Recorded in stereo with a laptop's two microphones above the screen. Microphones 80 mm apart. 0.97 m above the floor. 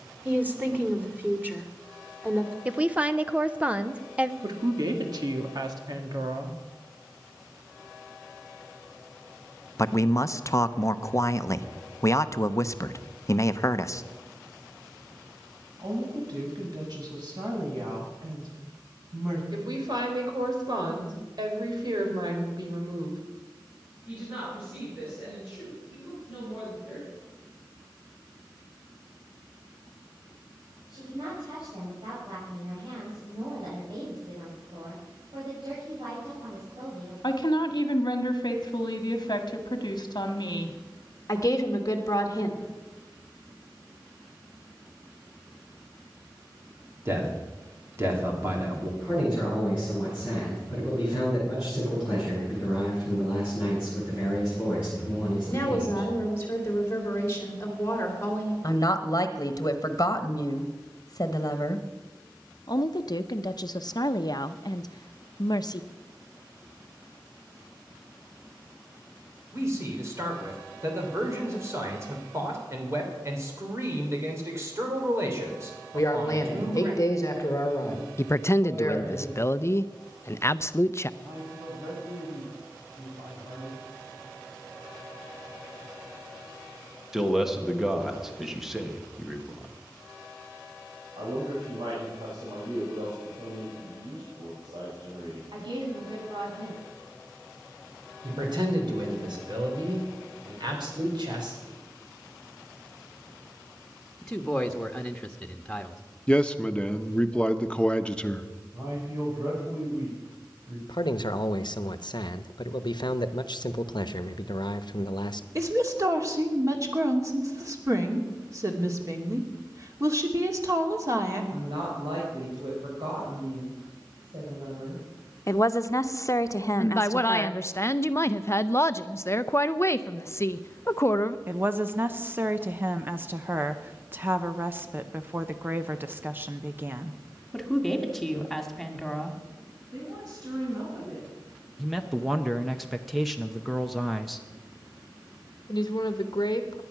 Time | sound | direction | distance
0.2 | a woman speaking | 25° right (ahead or behind) | 2.5 m
2.6 | a woman speaking | 15° right (ahead or behind) | 0.6 m
4.4 | a woman speaking | 55° right (ahead or behind) | 1.7 m
9.8 | a man speaking | 40° left (ahead or behind) | 0.7 m
15.8 | a woman speaking | 60° right (ahead or behind) | 7 m
19.5 | a woman speaking | 60° right (ahead or behind) | 3.5 m
24.1 | a woman speaking | 20° right (ahead or behind) | 8 m
30.9 | a woman speaking | 85° right | 6.5 m
37.2 | a woman speaking | 60° left (ahead or behind) | 1.6 m
41.3 | a woman speaking | 45° left (ahead or behind) | 1.7 m
47.0 | a man speaking | 30° right (ahead or behind) | 2.5 m
49.0 | a man speaking | 15° right (ahead or behind) | 9.5 m
55.5 | a woman speaking | 30° left (ahead or behind) | 3.5 m
58.6 | a woman speaking | 45° left (ahead or behind) | 1.1 m
62.7 | a woman speaking | 55° left (ahead or behind) | 0.7 m
69.5 | a man speaking | 35° right (ahead or behind) | 3 m
75.9 | a man speaking | 45° left (ahead or behind) | 1.7 m
78.2 | a man speaking | 35° left (ahead or behind) | 0.5 m
81.2 | a man speaking | 40° right (ahead or behind) | 5 m
87.1 | a man speaking | 5° right (ahead or behind) | 1.3 m
91.2 | a man speaking | 80° right | 5.5 m
95.5 | a woman speaking | 75° right (ahead or behind) | 7 m
98.2 | a man speaking | 75° right (ahead or behind) | 5 m
104.2 | a man speaking | 10° left (ahead or behind) | 1.3 m
106.3 | a man speaking | 10° left (ahead or behind) | 1.1 m
108.7 | a man speaking | 30° right (ahead or behind) | 4.5 m
110.9 | a man speaking | 65° left (ahead or behind) | 0.9 m
115.5 | a woman speaking | 40° right (ahead or behind) | 2.5 m
121.5 | a woman speaking | 80° right | 4 m
125.5 | a woman speaking | 40° left (ahead or behind) | 0.9 m
126.8 | a woman speaking | 35° left (ahead or behind) | 0.5 m
131.5 | a woman speaking | 25° right (ahead or behind) | 0.7 m
137.5 | a woman speaking | 5° left (ahead or behind) | 2.0 m
139.9 | a woman speaking | 55° right (ahead or behind) | 9 m
141.8 | a man speaking | centre (ahead or behind) | 0.6 m
145.7 | a woman speaking | 60° left (ahead or behind) | 1.2 m